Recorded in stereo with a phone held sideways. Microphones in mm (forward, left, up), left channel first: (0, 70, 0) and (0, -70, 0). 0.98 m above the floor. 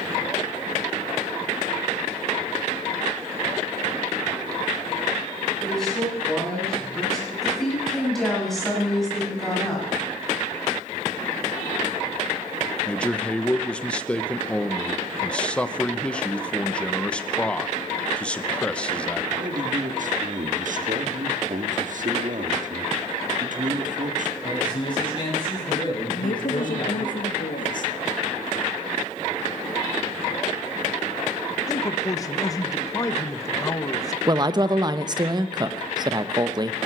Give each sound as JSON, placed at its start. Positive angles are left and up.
{"t": 5.6, "sound": "a man speaking", "side_deg": 5, "distance_m": 8.0}
{"t": 7.4, "sound": "a woman speaking", "side_deg": 0, "distance_m": 7.0}
{"t": 12.9, "sound": "a man speaking", "side_deg": 10, "distance_m": 0.9}
{"t": 19.4, "sound": "a man speaking", "side_deg": -65, "distance_m": 1.8}
{"t": 24.4, "sound": "a man speaking", "side_deg": 35, "distance_m": 7.0}
{"t": 26.1, "sound": "a woman speaking", "side_deg": 70, "distance_m": 1.7}
{"t": 31.7, "sound": "a man speaking", "side_deg": 25, "distance_m": 1.1}
{"t": 34.3, "sound": "a woman speaking", "side_deg": -30, "distance_m": 0.9}